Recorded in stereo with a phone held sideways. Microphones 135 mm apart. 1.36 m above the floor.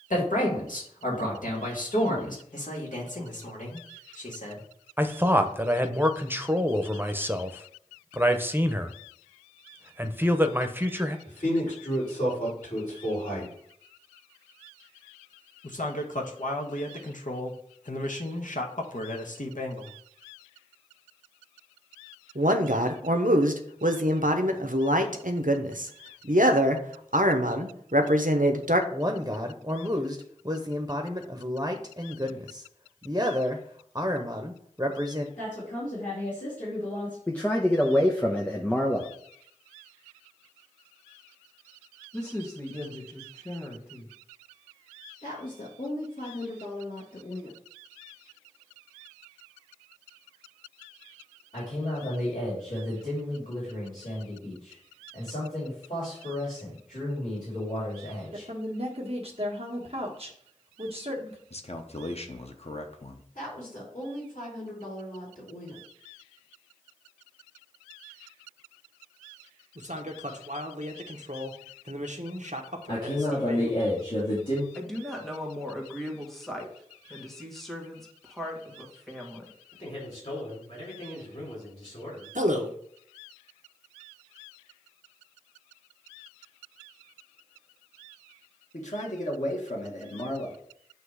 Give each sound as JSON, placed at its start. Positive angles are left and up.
{"t": 0.1, "sound": "a man speaking", "side_deg": 75, "distance_m": 2.0}
{"t": 2.5, "sound": "a man speaking", "side_deg": 70, "distance_m": 1.9}
{"t": 5.0, "sound": "a man speaking", "side_deg": -15, "distance_m": 0.6}
{"t": 11.3, "sound": "a man speaking", "side_deg": 70, "distance_m": 4.0}
{"t": 15.6, "sound": "a man speaking", "side_deg": 75, "distance_m": 1.0}
{"t": 22.4, "sound": "a man speaking", "side_deg": -80, "distance_m": 0.8}
{"t": 28.9, "sound": "a man speaking", "side_deg": -25, "distance_m": 0.6}
{"t": 35.4, "sound": "a woman speaking", "side_deg": 70, "distance_m": 3.0}
{"t": 37.3, "sound": "a man speaking", "side_deg": 10, "distance_m": 0.7}
{"t": 42.1, "sound": "a man speaking", "side_deg": 10, "distance_m": 1.2}
{"t": 45.2, "sound": "a woman speaking", "side_deg": 85, "distance_m": 1.9}
{"t": 51.5, "sound": "a man speaking", "side_deg": 80, "distance_m": 3.0}
{"t": 58.3, "sound": "a woman speaking", "side_deg": -50, "distance_m": 1.4}
{"t": 61.5, "sound": "a man speaking", "side_deg": 50, "distance_m": 0.8}
{"t": 63.4, "sound": "a woman speaking", "side_deg": 80, "distance_m": 3.5}
{"t": 69.8, "sound": "a man speaking", "side_deg": -60, "distance_m": 1.0}
{"t": 72.9, "sound": "a man speaking", "side_deg": 40, "distance_m": 3.0}
{"t": 74.8, "sound": "a woman speaking", "side_deg": 0, "distance_m": 1.5}
{"t": 79.7, "sound": "a man speaking", "side_deg": 50, "distance_m": 3.5}
{"t": 82.3, "sound": "a man speaking", "side_deg": -65, "distance_m": 0.9}
{"t": 88.7, "sound": "a man speaking", "side_deg": 65, "distance_m": 1.3}